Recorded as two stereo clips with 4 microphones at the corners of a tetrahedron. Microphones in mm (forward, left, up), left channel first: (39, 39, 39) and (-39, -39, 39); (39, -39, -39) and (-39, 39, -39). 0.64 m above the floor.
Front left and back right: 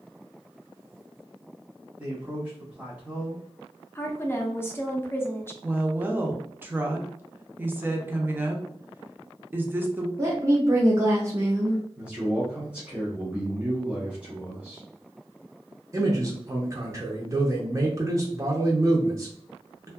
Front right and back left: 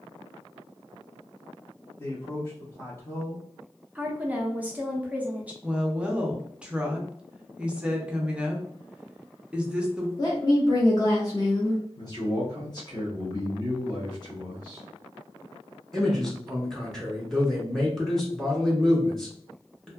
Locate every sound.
2.0 s a man speaking: 75° right, 1.3 m
4.0 s a woman speaking: 80° left, 0.6 m
5.6 s a woman speaking: 170° right, 0.5 m
10.2 s a woman speaking: 80° right, 0.9 m
12.0 s a man speaking: 60° right, 1.0 m
15.9 s a man speaking: 125° right, 0.7 m